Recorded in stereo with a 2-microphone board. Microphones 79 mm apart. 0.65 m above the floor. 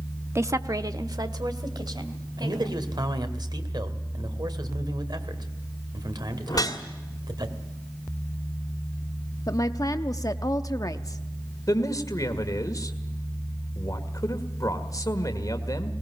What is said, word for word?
They separated and fled towards the kitchen. I knew that he was plowing up the steep hill, and the horse was moving with effort. And from time to time, the pet... But my plan will set all to rights. The mystery of it is, what could have brought so many of them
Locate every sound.
0.3 s a woman speaking: 35° right (ahead or behind), 0.7 m; by 2.9 s 65° right (ahead or behind), 4 m
2.4 s a man speaking: 65° right (ahead or behind), 2.5 m
6.5 s a whoosh: 55° left (ahead or behind), 2 m
9.5 s a woman speaking: 45° left (ahead or behind), 0.8 m
11.7 s a man speaking: 50° left (ahead or behind), 1.8 m